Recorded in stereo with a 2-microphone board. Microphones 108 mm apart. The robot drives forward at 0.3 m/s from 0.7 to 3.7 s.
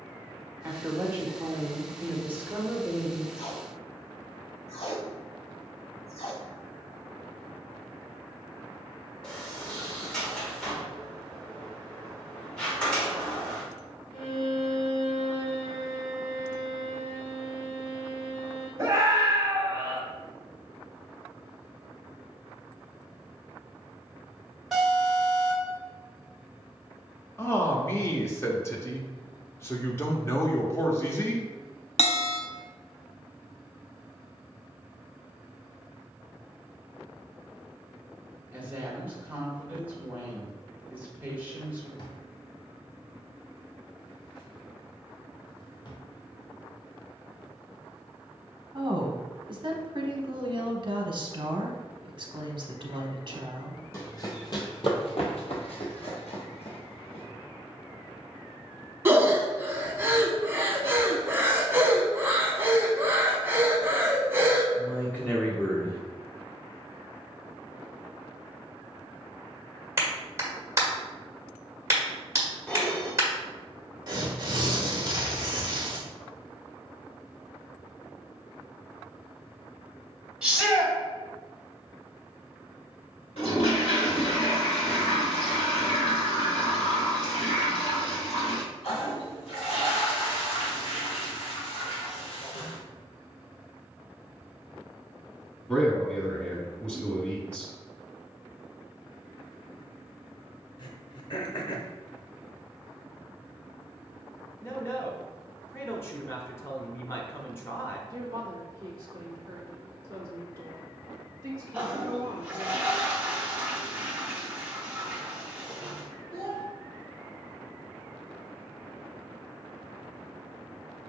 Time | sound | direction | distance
0.6 | a woman speaking | 20° right (ahead or behind) | 1.0 m
3.4 | tape being pulled | 70° left (ahead or behind) | 0.7 m
9.2 | a sliding door | 10° left (ahead or behind) | 1.6 m
14.1 | a violin | 60° left (ahead or behind) | 1.5 m
18.8 | a scream | 30° right (ahead or behind) | 1.2 m
24.7 | an alarm | centre (ahead or behind) | 1.8 m
27.4 | a man speaking | 25° left (ahead or behind) | 0.8 m
32.0 | a bell | 80° left | 0.6 m
38.5 | a woman speaking | 15° right (ahead or behind) | 1.3 m
42.0 | a drawer | 45° left (ahead or behind) | 1.1 m
48.7 | a woman speaking | 50° right (ahead or behind) | 0.9 m
53.9 | running footsteps | 30° left (ahead or behind) | 1.1 m
59.0 | breathing | 20° right (ahead or behind) | 0.6 m
64.8 | a man speaking | 15° left (ahead or behind) | 1.1 m
70.0 | a clap | 25° right (ahead or behind) | 1.5 m
72.7 | dishes clattering | 10° left (ahead or behind) | 0.7 m
74.1 | tearing paper | 40° right (ahead or behind) | 1.0 m
80.4 | a shout | 5° right (ahead or behind) | 2 m
83.4 | a toilet flushing | 65° left (ahead or behind) | 1.9 m
88.8 | a toilet flushing | 70° left (ahead or behind) | 1.3 m
95.7 | a man speaking | 10° left (ahead or behind) | 1.4 m
100.8 | throat clearing | 45° left (ahead or behind) | 0.8 m
104.6 | a man speaking | 25° left (ahead or behind) | 0.9 m
108.1 | a woman speaking | 30° right (ahead or behind) | 0.8 m
111.7 | a toilet flushing | 15° right (ahead or behind) | 0.8 m
116.3 | a child speaking | 50° left (ahead or behind) | 1.7 m